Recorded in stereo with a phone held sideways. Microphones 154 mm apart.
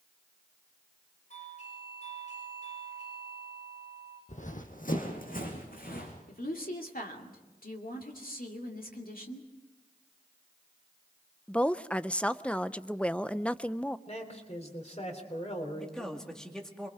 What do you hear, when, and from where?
1.3 s a doorbell: 55° left (ahead or behind), 7 m
4.3 s running footsteps: 55° left (ahead or behind), 2 m; by 6.1 s 75° left (ahead or behind), 4.5 m
6.3 s a woman speaking: 75° left (ahead or behind), 2.5 m
11.5 s a woman speaking: 10° left (ahead or behind), 0.6 m
14.1 s a man speaking: 50° left (ahead or behind), 3.5 m
15.8 s a man speaking: 5° left (ahead or behind), 2.5 m